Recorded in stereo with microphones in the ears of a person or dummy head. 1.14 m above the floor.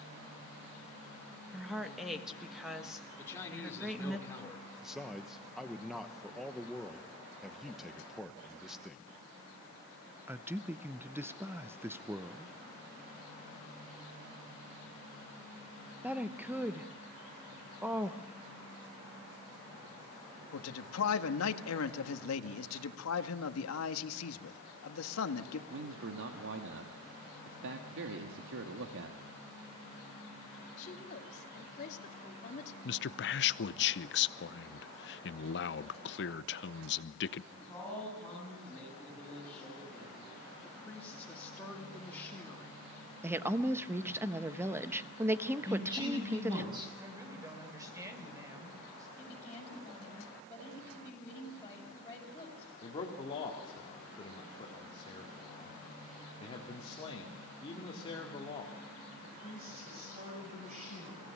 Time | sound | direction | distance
1.5 | a woman speaking | 5° right (ahead or behind) | 1.4 m
3.2 | a man speaking | 15° left (ahead or behind) | 2.5 m
4.8 | a man speaking | centre (ahead or behind) | 1.1 m
10.3 | a man speaking | 5° right (ahead or behind) | 0.6 m
16.0 | a woman speaking | 5° right (ahead or behind) | 0.9 m
20.5 | a man speaking | 85° left | 1.3 m
25.7 | a man speaking | 70° right (ahead or behind) | 1.6 m
30.8 | a woman speaking | 40° left (ahead or behind) | 2 m
32.9 | a man speaking | 50° left (ahead or behind) | 0.6 m
37.5 | a woman speaking | 5° left (ahead or behind) | 7.5 m
40.6 | a woman speaking | 10° left (ahead or behind) | 2.5 m
43.2 | a woman speaking | 15° right (ahead or behind) | 0.9 m
45.6 | a man speaking | 25° right (ahead or behind) | 7.5 m
47.0 | a woman speaking | 20° right (ahead or behind) | 4.5 m
49.2 | a woman speaking | 15° left (ahead or behind) | 6.5 m
52.8 | a man speaking | 30° left (ahead or behind) | 2.5 m
59.2 | a woman speaking | 40° right (ahead or behind) | 7.5 m